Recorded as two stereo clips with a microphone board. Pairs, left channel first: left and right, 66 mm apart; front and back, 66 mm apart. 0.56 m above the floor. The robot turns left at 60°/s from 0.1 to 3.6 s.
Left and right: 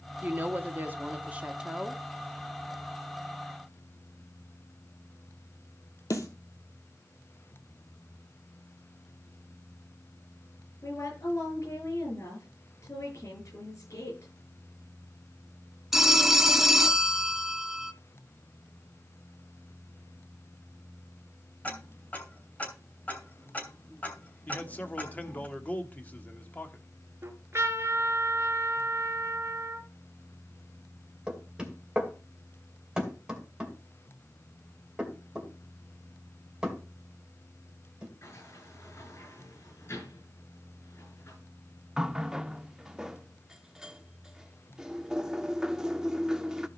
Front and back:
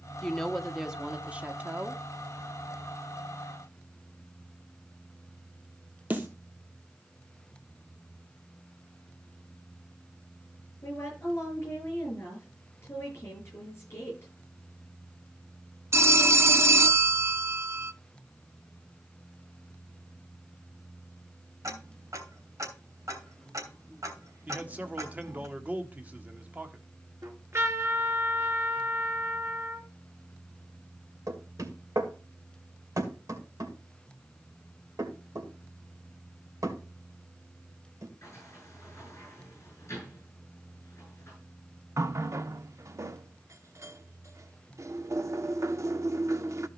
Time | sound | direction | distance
0.2 | a woman speaking | 65° right | 0.9 m
6.1 | a snare drum | 115° left | 2.5 m
10.8 | a woman speaking | 50° left | 9 m
15.9 | a phone ringing | 175° right | 0.6 m
21.6 | ticking | 150° left | 2.5 m
24.5 | a man speaking | 135° left | 1.3 m
27.2 | a trumpet | 140° right | 2.5 m
31.3 | knocking | 170° right | 2.5 m
38.2 | a sliding door | 45° left | 5.5 m
42.0 | a running tap | 170° right | 0.5 m